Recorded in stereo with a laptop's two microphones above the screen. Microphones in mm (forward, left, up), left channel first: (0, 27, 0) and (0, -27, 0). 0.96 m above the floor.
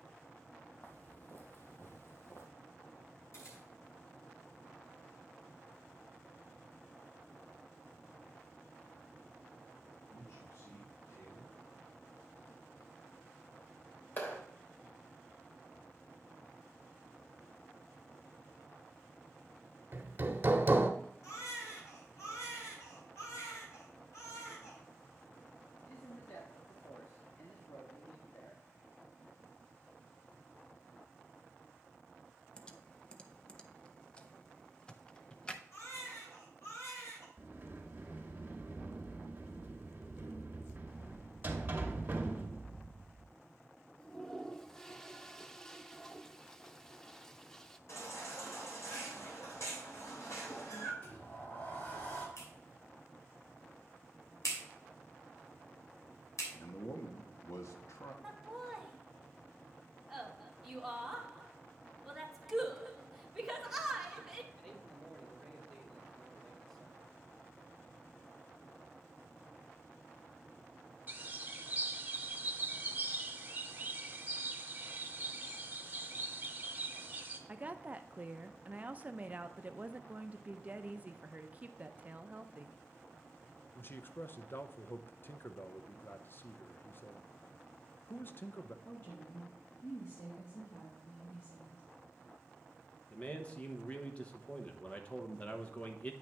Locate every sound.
0.8 s footsteps: 35° left (ahead or behind), 2 m; by 2.5 s 55° left (ahead or behind), 1.9 m
3.3 s a camera shutter: 75° left (ahead or behind), 4 m
10.1 s a man speaking: 75° left (ahead or behind), 1.8 m
14.2 s a clap: 40° left (ahead or behind), 3.5 m
19.9 s hammering: 40° right (ahead or behind), 0.8 m
21.2 s a baby crying: 80° left, 3 m
25.9 s a man speaking: 45° left (ahead or behind), 1.6 m
32.6 s typing on a keyboard: 15° left (ahead or behind), 0.6 m
35.7 s a baby crying: 60° left (ahead or behind), 3.5 m
37.4 s a sliding door: 35° right (ahead or behind), 2 m
44.0 s a toilet flushing: 10° left (ahead or behind), 0.6 m
47.9 s a baby crying: 65° left (ahead or behind), 3.5 m
51.0 s a sliding door: 40° left (ahead or behind), 4.5 m
52.4 s a clap: 85° left, 3 m
56.5 s a man speaking: 65° left (ahead or behind), 1.4 m
58.2 s laughter: 5° right (ahead or behind), 2 m
64.6 s a man speaking: 5° left (ahead or behind), 2.5 m
71.1 s a bird: 35° right (ahead or behind), 1.5 m
77.5 s a woman speaking: 30° right (ahead or behind), 0.6 m
83.8 s a man speaking: 40° left (ahead or behind), 0.6 m
88.8 s a woman speaking: 50° left (ahead or behind), 1.7 m
93.1 s a man speaking: 25° left (ahead or behind), 1.1 m